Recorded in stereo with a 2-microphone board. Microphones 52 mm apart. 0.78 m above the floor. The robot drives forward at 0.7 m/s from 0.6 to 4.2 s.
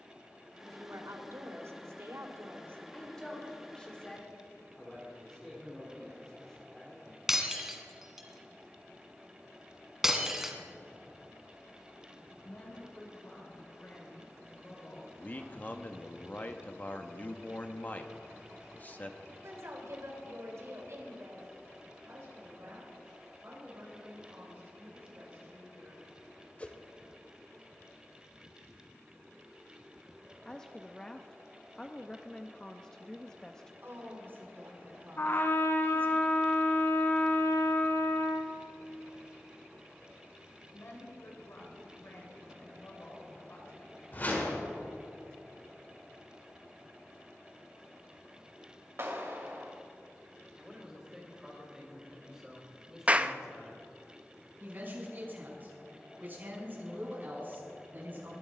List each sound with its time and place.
0.6 s a woman speaking: 70° right (ahead or behind), 2 m; by 2.8 s 50° right (ahead or behind), 2.5 m
2.9 s a woman speaking: 10° left (ahead or behind), 3.5 m; by 4.3 s 15° left (ahead or behind), 2.5 m
4.8 s a man speaking: 5° left (ahead or behind), 2.5 m
7.3 s breaking glass: 5° right (ahead or behind), 1.9 m
12.4 s a woman speaking: 35° left (ahead or behind), 2.5 m
15.2 s a man speaking: 30° left (ahead or behind), 1.2 m
19.4 s a woman speaking: 65° right (ahead or behind), 4 m
22.0 s a woman speaking: 40° right (ahead or behind), 4.5 m
26.6 s a whoosh: 25° left (ahead or behind), 1.0 m
30.4 s a woman speaking: 10° left (ahead or behind), 0.7 m
33.8 s a woman speaking: 45° right (ahead or behind), 3 m
35.2 s a trumpet: 45° left (ahead or behind), 1.5 m
40.7 s a woman speaking: 55° left (ahead or behind), 3.5 m
44.1 s a whoosh: 40° left (ahead or behind), 6 m
49.0 s a clap: 50° right (ahead or behind), 2.5 m
50.6 s a man speaking: 10° right (ahead or behind), 3.5 m
53.1 s a clap: 25° right (ahead or behind), 0.6 m
54.6 s a man speaking: 40° right (ahead or behind), 6 m